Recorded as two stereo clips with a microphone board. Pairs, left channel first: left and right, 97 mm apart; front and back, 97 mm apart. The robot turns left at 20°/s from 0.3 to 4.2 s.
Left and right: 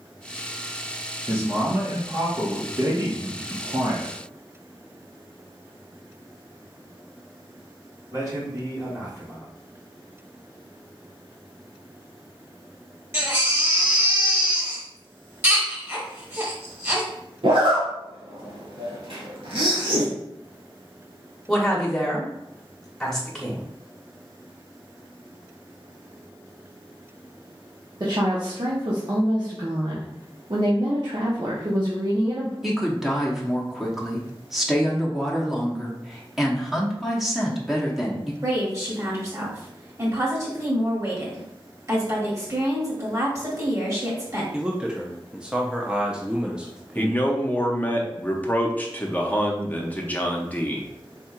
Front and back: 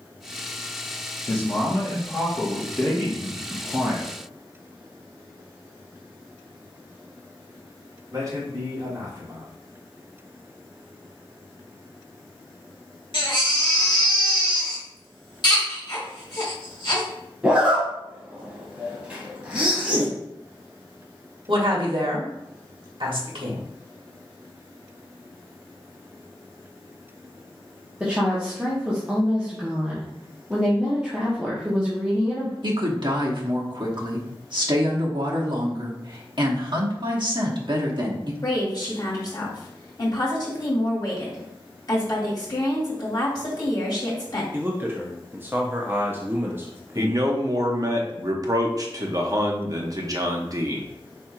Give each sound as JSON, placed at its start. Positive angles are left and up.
{"t": 1.3, "sound": "a man speaking", "azimuth_deg": -50, "distance_m": 1.0}
{"t": 8.1, "sound": "a man speaking", "azimuth_deg": -135, "distance_m": 1.5}
{"t": 13.1, "sound": "a baby crying", "azimuth_deg": -30, "distance_m": 1.4}
{"t": 17.4, "sound": "a zipper", "azimuth_deg": -105, "distance_m": 1.4}
{"t": 21.5, "sound": "a woman speaking", "azimuth_deg": 175, "distance_m": 1.2}
{"t": 28.0, "sound": "a woman speaking", "azimuth_deg": -105, "distance_m": 0.8}
{"t": 32.6, "sound": "a woman speaking", "azimuth_deg": -175, "distance_m": 0.8}
{"t": 38.4, "sound": "a woman speaking", "azimuth_deg": -40, "distance_m": 1.7}
{"t": 44.5, "sound": "a man speaking", "azimuth_deg": -160, "distance_m": 0.6}
{"t": 47.0, "sound": "a man speaking", "azimuth_deg": 155, "distance_m": 0.7}